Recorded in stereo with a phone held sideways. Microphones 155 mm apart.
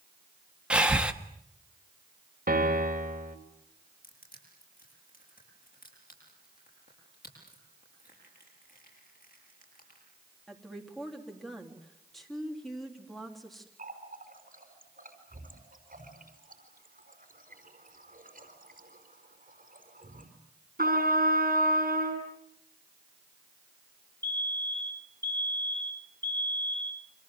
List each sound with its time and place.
0.7 s breathing: 5° right (ahead or behind), 1.4 m
2.5 s a piano: 75° right (ahead or behind), 2.5 m
4.0 s crushing: 70° left (ahead or behind), 8 m
10.5 s a woman speaking: centre (ahead or behind), 4 m
13.8 s a running tap: 60° right (ahead or behind), 4.5 m
20.8 s a trumpet: 70° right (ahead or behind), 5 m
24.2 s a fire alarm: 25° right (ahead or behind), 6.5 m